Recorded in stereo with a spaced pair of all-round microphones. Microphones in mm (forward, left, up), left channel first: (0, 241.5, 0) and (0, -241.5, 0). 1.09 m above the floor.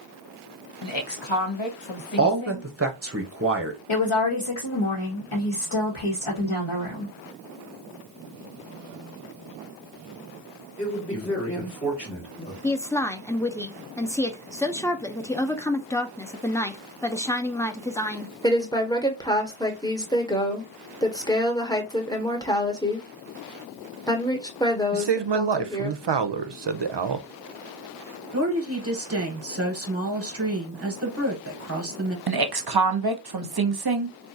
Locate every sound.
0.8 s a woman speaking: 60° left (ahead or behind), 1.0 m
2.2 s a man speaking: 30° right (ahead or behind), 0.8 m
3.9 s a woman speaking: 75° left (ahead or behind), 1.2 m
10.8 s a man speaking: 15° left (ahead or behind), 2 m
12.6 s a woman speaking: 5° left (ahead or behind), 0.5 m
18.4 s a woman speaking: 10° left (ahead or behind), 0.8 m
24.9 s a man speaking: 60° right (ahead or behind), 0.5 m
28.3 s a woman speaking: 30° right (ahead or behind), 0.9 m
32.3 s a woman speaking: 50° right (ahead or behind), 0.6 m